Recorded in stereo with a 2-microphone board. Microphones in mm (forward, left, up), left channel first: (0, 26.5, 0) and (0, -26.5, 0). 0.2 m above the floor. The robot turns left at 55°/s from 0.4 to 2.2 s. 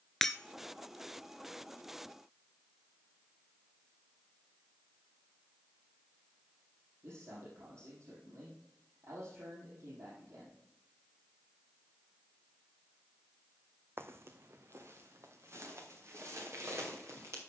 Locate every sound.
0.2 s breaking glass: 10° left (ahead or behind), 0.6 m
7.0 s a man speaking: 60° right (ahead or behind), 6 m
14.0 s footsteps: 50° right (ahead or behind), 0.7 m; by 17.4 s 60° right (ahead or behind), 5 m